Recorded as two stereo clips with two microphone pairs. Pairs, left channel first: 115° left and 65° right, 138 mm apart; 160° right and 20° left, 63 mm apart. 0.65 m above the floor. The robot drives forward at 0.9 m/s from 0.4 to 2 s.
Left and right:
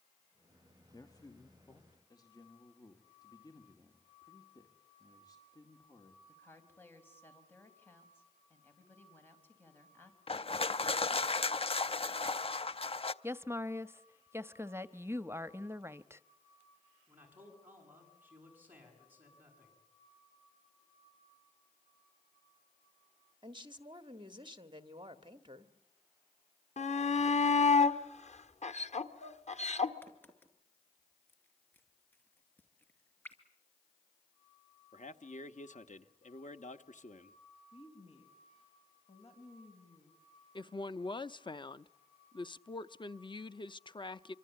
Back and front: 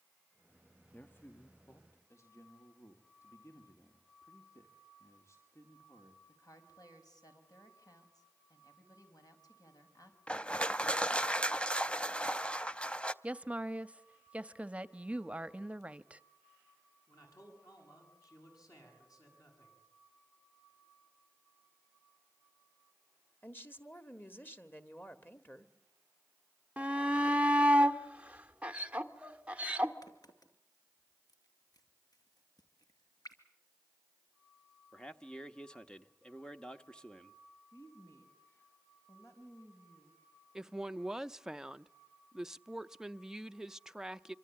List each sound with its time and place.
0.9 s a man speaking: 160° left, 1.3 m; by 6.2 s 170° left, 2 m
6.3 s a woman speaking: 170° right, 5 m
10.3 s crushing: 130° left, 0.6 m
13.2 s a woman speaking: 25° right, 0.8 m
17.1 s a man speaking: 140° right, 8 m
23.4 s a woman speaking: 110° right, 1.6 m
26.8 s a shout: 90° left, 1.6 m
30.0 s a crack: 170° right, 2.5 m
34.9 s a man speaking: 125° left, 1.1 m
37.7 s a woman speaking: 155° left, 4.5 m
40.5 s a woman speaking: 95° left, 0.6 m